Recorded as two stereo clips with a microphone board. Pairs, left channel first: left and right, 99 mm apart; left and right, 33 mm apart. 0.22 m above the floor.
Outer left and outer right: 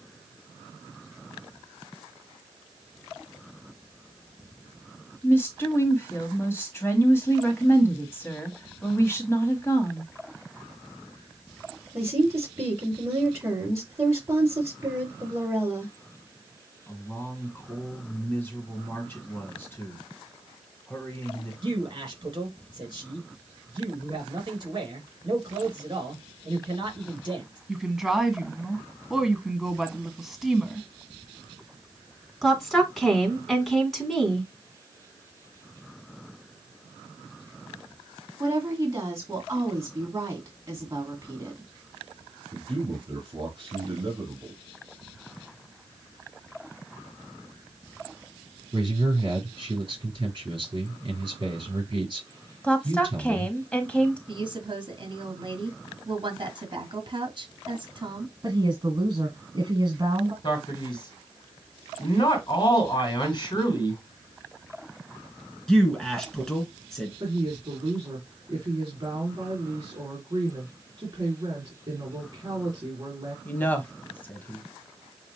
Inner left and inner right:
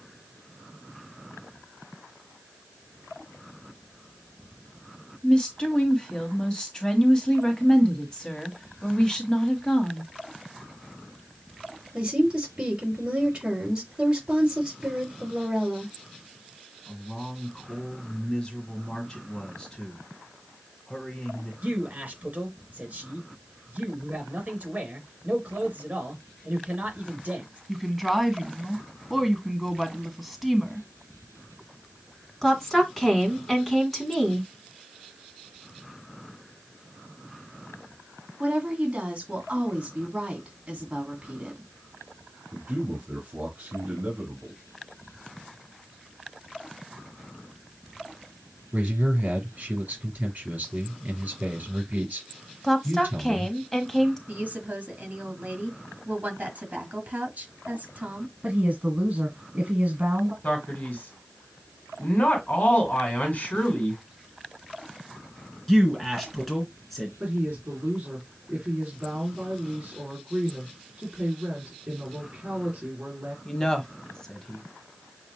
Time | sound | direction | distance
5.2 | a woman speaking | 25° left (ahead or behind) | 1.6 m
11.9 | a woman speaking | 25° right (ahead or behind) | 4.5 m
16.9 | a man speaking | 15° left (ahead or behind) | 2 m
21.6 | a man speaking | 45° right (ahead or behind) | 3 m
27.7 | a woman speaking | 5° right (ahead or behind) | 1.5 m
32.4 | a woman speaking | centre (ahead or behind) | 2.5 m
38.4 | a woman speaking | 30° right (ahead or behind) | 1.9 m
42.5 | a man speaking | 45° right (ahead or behind) | 3 m
48.7 | a man speaking | 50° right (ahead or behind) | 4.5 m
52.6 | a woman speaking | 15° left (ahead or behind) | 1.0 m
54.3 | a woman speaking | 45° right (ahead or behind) | 2.5 m
58.4 | a woman speaking | 45° right (ahead or behind) | 1.6 m
60.4 | a man speaking | 50° left (ahead or behind) | 2.5 m
65.7 | a man speaking | 5° left (ahead or behind) | 2.5 m
67.2 | a woman speaking | 35° right (ahead or behind) | 2.5 m
73.5 | a woman speaking | 20° left (ahead or behind) | 1.2 m